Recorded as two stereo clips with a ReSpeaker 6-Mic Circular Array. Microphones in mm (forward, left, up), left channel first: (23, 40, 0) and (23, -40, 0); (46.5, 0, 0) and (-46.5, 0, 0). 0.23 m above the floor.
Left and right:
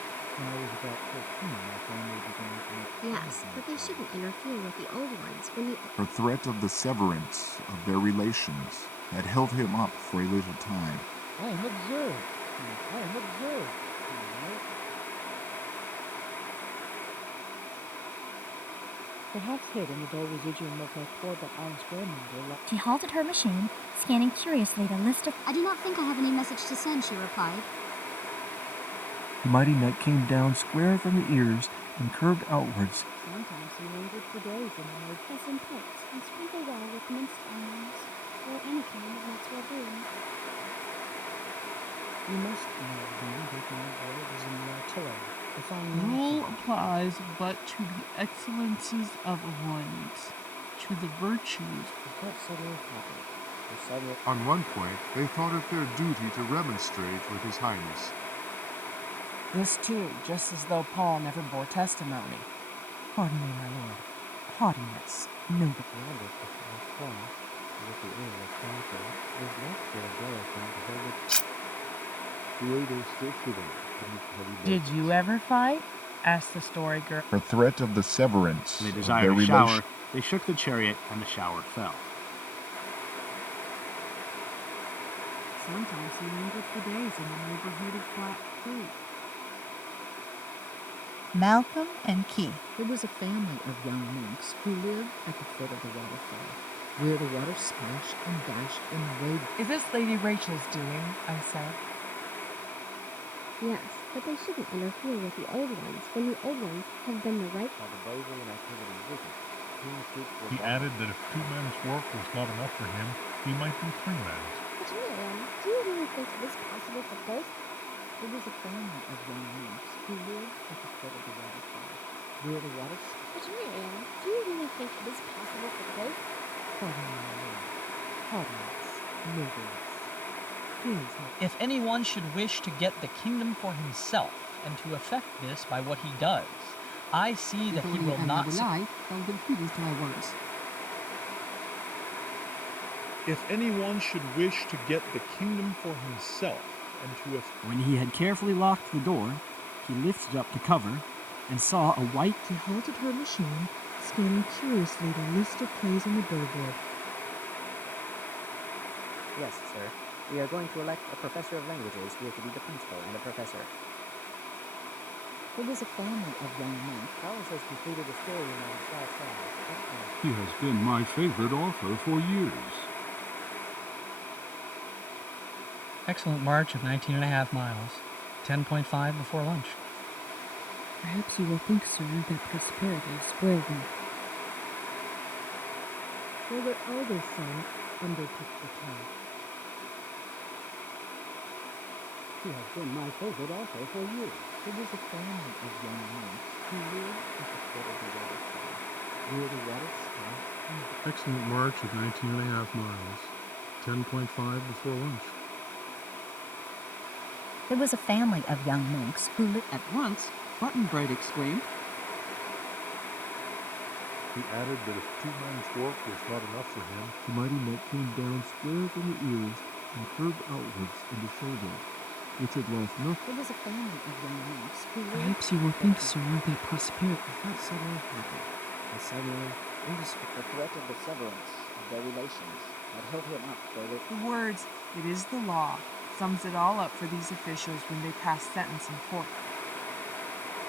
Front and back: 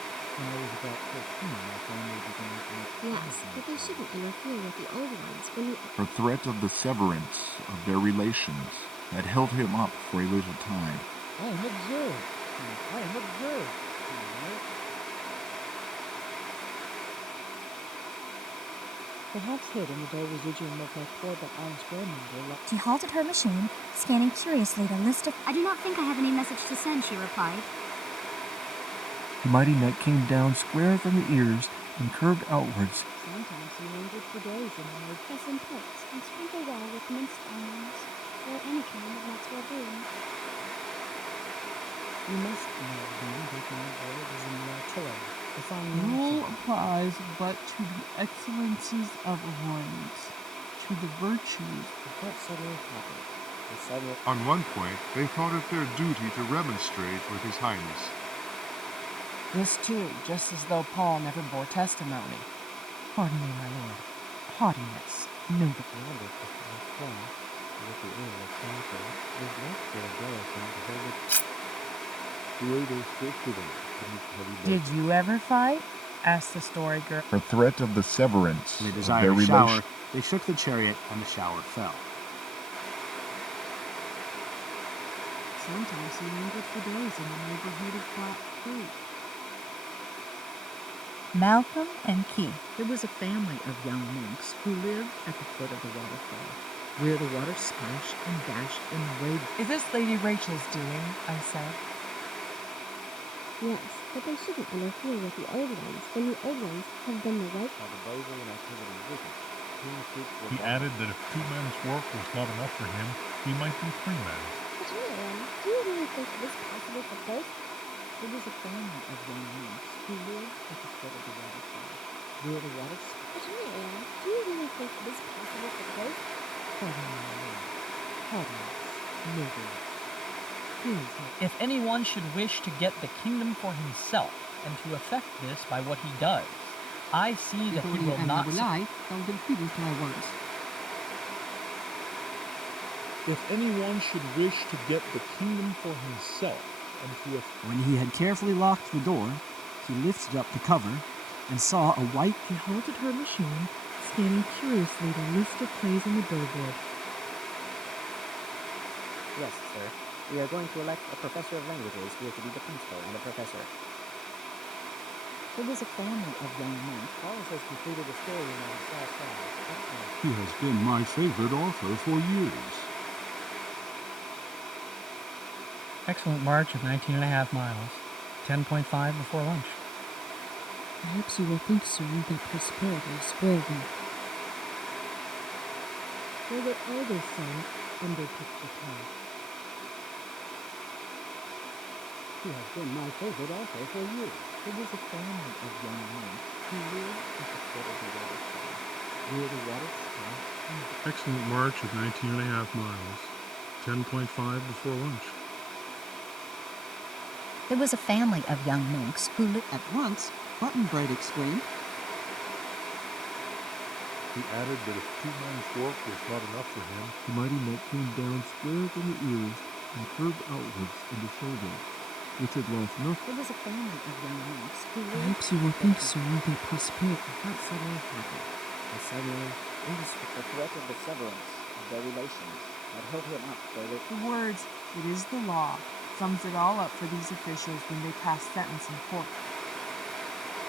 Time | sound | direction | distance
0.4 | a man speaking | 35° right | ?
3.0 | a woman speaking | 170° right | ?
6.0 | a man speaking | 120° left | ?
11.4 | a man speaking | 15° left | ?
12.9 | a man speaking | 65° right | ?
19.3 | a woman speaking | 160° right | ?
22.7 | a woman speaking | 150° right | ?
25.5 | a woman speaking | 115° left | ?
29.4 | a man speaking | 130° left | ?
33.2 | a woman speaking | 20° left | ?
35.3 | a woman speaking | 80° right | ?
42.3 | a man speaking | 60° right | ?
45.9 | a woman speaking | 175° left | ?
52.0 | a man speaking | 95° right | ?
54.3 | a man speaking | 105° right | ?
59.5 | a woman speaking | 55° right | ?
63.2 | a woman speaking | 110° left | ?
65.9 | a man speaking | 20° left | ?
71.3 | cutlery clinking | 25° left | ?
72.6 | a man speaking | 60° right | ?
74.7 | a woman speaking | 150° left | ?
77.3 | a man speaking | 40° right | ?
78.8 | a man speaking | 155° left | ?
85.6 | a woman speaking | 30° left | ?
91.3 | a woman speaking | 5° right | ?
92.8 | a woman speaking | 80° right | ?
99.6 | a woman speaking | 50° right | ?
103.6 | a woman speaking | 15° right | ?
107.8 | a man speaking | 25° right | ?
110.5 | a man speaking | 120° right | ?
114.8 | a woman speaking | 40° left | ?
118.2 | a woman speaking | 15° right | ?
123.3 | a woman speaking | 5° right | ?
126.8 | a woman speaking | straight ahead | ?
131.4 | a man speaking | 30° left | ?
137.7 | a man speaking | 70° right | ?
143.3 | a man speaking | 175° left | ?
147.6 | a man speaking | 145° right | ?
152.4 | a woman speaking | 110° left | ?
159.4 | a man speaking | 140° right | ?
165.6 | a woman speaking | 50° right | ?
167.2 | a man speaking | 25° left | ?
170.2 | a man speaking | 155° right | ?
176.1 | a man speaking | 160° right | ?
181.0 | a woman speaking | 20° left | ?
186.5 | a woman speaking | 165° left | ?
192.4 | a man speaking | 30° right | ?
194.7 | a woman speaking | 105° right | ?
201.1 | a man speaking | 85° left | ?
207.7 | a woman speaking | 80° left | ?
209.7 | a woman speaking | 160° left | ?
214.3 | a man speaking | 135° right | ?
217.3 | a man speaking | 50° right | ?
223.3 | a woman speaking | 130° left | ?
225.1 | a woman speaking | 15° left | ?
227.3 | a man speaking | 60° right | ?
230.4 | a man speaking | 130° right | ?
234.1 | a woman speaking | straight ahead | ?